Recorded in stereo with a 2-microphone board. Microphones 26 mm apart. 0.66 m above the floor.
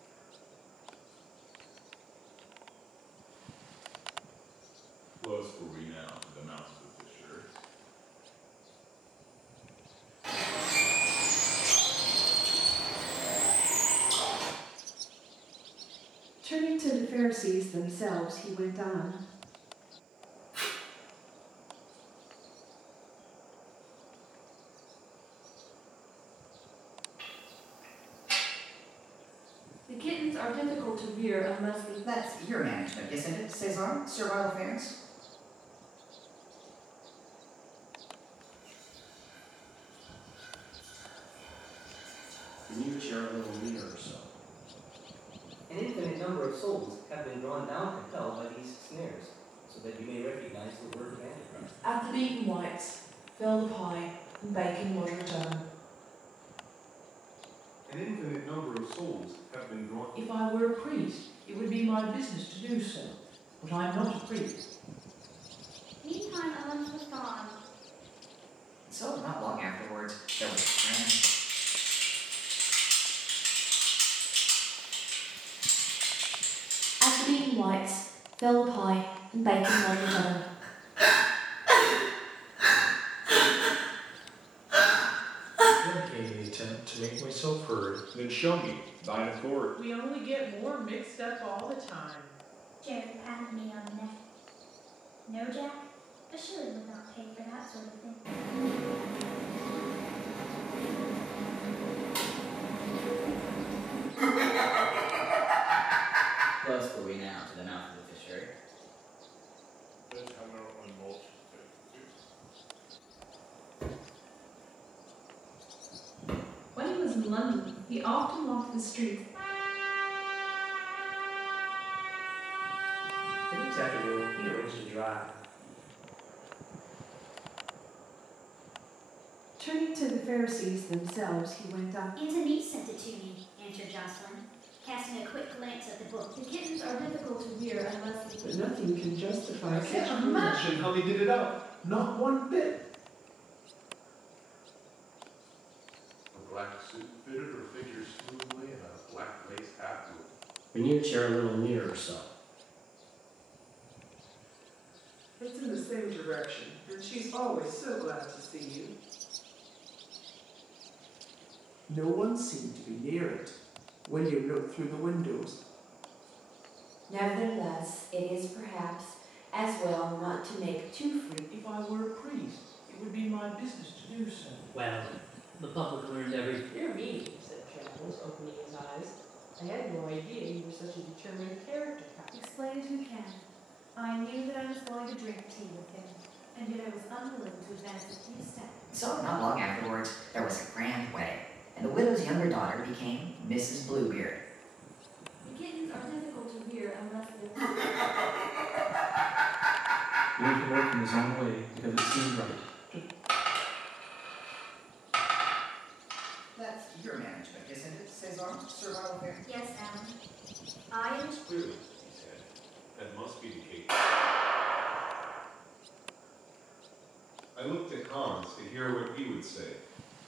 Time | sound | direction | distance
5.2 | a man speaking | 55° right (ahead or behind) | 0.9 m
10.2 | a bird | 5° right (ahead or behind) | 0.7 m
16.4 | a woman speaking | centre (ahead or behind) | 0.5 m
20.5 | tape being pulled | 20° left (ahead or behind) | 1.5 m
27.2 | ticking | 80° left | 1.3 m
29.9 | a woman speaking | 55° left (ahead or behind) | 1.9 m
32.0 | a man speaking | 10° left (ahead or behind) | 1.1 m
38.4 | whispering | centre (ahead or behind) | 1.0 m
42.7 | a man speaking | 60° left (ahead or behind) | 1.4 m
45.7 | a man speaking | 40° left (ahead or behind) | 1.7 m
51.8 | a woman speaking | 45° left (ahead or behind) | 1.8 m
57.9 | a man speaking | 45° left (ahead or behind) | 1.6 m
60.1 | a woman speaking | 30° right (ahead or behind) | 0.8 m
66.0 | a woman speaking | 40° right (ahead or behind) | 0.7 m
68.9 | a man speaking | centre (ahead or behind) | 0.7 m
70.3 | typing on a keyboard | 20° left (ahead or behind) | 1.2 m
77.0 | a woman speaking | 20° right (ahead or behind) | 0.6 m
79.6 | crying | 40° left (ahead or behind) | 1.0 m
85.8 | a man speaking | 25° right (ahead or behind) | 0.6 m
88.1 | a man speaking | 5° right (ahead or behind) | 0.5 m
89.8 | a woman speaking | 10° right (ahead or behind) | 0.5 m
92.8 | a woman speaking | 30° left (ahead or behind) | 1.0 m
98.2 | dishes clattering | 60° left (ahead or behind) | 1.0 m
104.2 | laughter | 40° left (ahead or behind) | 1.4 m
106.6 | a man speaking | 70° left (ahead or behind) | 1.8 m
110.1 | hammering | 25° left (ahead or behind) | 1.2 m
116.8 | a woman speaking | 5° left (ahead or behind) | 1.0 m
119.3 | a trumpet | 10° right (ahead or behind) | 0.8 m
123.5 | a man speaking | 10° right (ahead or behind) | 0.7 m
129.6 | a woman speaking | 20° left (ahead or behind) | 0.5 m
132.2 | a woman speaking | 25° right (ahead or behind) | 0.6 m
136.4 | a woman speaking | 30° right (ahead or behind) | 0.8 m
138.4 | a woman speaking | 15° right (ahead or behind) | 0.7 m
139.7 | a man speaking | 45° left (ahead or behind) | 1.0 m
146.3 | a man speaking | 50° left (ahead or behind) | 1.1 m
150.7 | a man speaking | 35° left (ahead or behind) | 0.6 m
155.4 | a woman speaking | 30° left (ahead or behind) | 1.5 m
161.9 | a woman speaking | 10° right (ahead or behind) | 0.5 m
167.1 | a woman speaking | 5° right (ahead or behind) | 0.9 m
171.5 | a woman speaking | 30° left (ahead or behind) | 1.3 m
174.7 | a man speaking | 25° left (ahead or behind) | 1.1 m
176.7 | a woman speaking | 35° right (ahead or behind) | 0.7 m
182.3 | a woman speaking | 25° right (ahead or behind) | 0.5 m
188.9 | a man speaking | 40° left (ahead or behind) | 1.5 m
195.4 | a woman speaking | 50° left (ahead or behind) | 1.4 m
197.6 | laughter | 40° left (ahead or behind) | 1.4 m
200.4 | a man speaking | 20° right (ahead or behind) | 1.2 m
202.0 | a dropped coin | 80° left | 0.6 m
206.6 | a man speaking | 5° left (ahead or behind) | 1.1 m
209.4 | a woman speaking | 60° left (ahead or behind) | 1.8 m
211.4 | a man speaking | 55° left (ahead or behind) | 1.6 m
213.9 | a clap | 65° left (ahead or behind) | 1.9 m
217.6 | a man speaking | 50° left (ahead or behind) | 1.9 m